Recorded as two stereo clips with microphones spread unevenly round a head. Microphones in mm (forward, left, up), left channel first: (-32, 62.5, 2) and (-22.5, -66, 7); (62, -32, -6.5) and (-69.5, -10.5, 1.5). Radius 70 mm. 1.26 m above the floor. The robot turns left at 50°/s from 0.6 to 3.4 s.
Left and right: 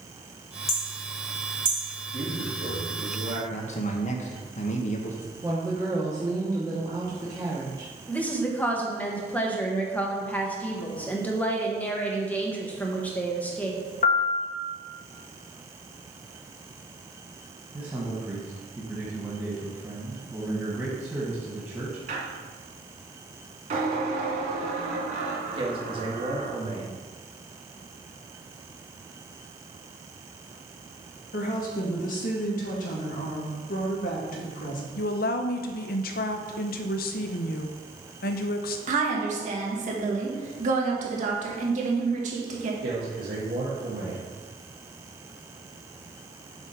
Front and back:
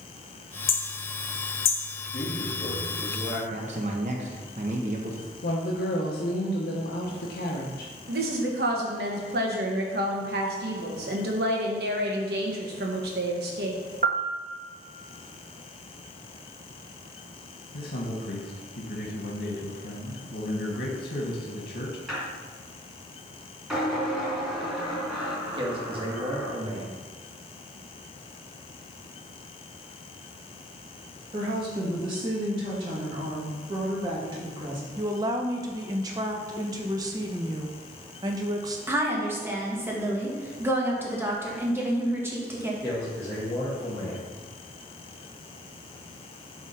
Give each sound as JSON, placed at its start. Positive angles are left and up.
{"t": 0.7, "sound": "hammering", "azimuth_deg": 25, "distance_m": 1.1}
{"t": 2.1, "sound": "a man speaking", "azimuth_deg": -45, "distance_m": 2.0}
{"t": 3.5, "sound": "a man speaking", "azimuth_deg": 125, "distance_m": 1.2}
{"t": 5.4, "sound": "a woman speaking", "azimuth_deg": -15, "distance_m": 1.0}
{"t": 8.1, "sound": "a woman speaking", "azimuth_deg": 170, "distance_m": 1.6}
{"t": 14.0, "sound": "a piano", "azimuth_deg": 125, "distance_m": 1.7}
{"t": 17.7, "sound": "a man speaking", "azimuth_deg": -15, "distance_m": 1.6}
{"t": 22.1, "sound": "a squeak", "azimuth_deg": -105, "distance_m": 2.5}
{"t": 25.6, "sound": "a man speaking", "azimuth_deg": -135, "distance_m": 1.8}
{"t": 31.3, "sound": "a woman speaking", "azimuth_deg": 110, "distance_m": 2.0}
{"t": 35.0, "sound": "a woman speaking", "azimuth_deg": 105, "distance_m": 0.8}
{"t": 38.9, "sound": "a woman speaking", "azimuth_deg": -115, "distance_m": 1.8}
{"t": 42.8, "sound": "a man speaking", "azimuth_deg": -85, "distance_m": 1.8}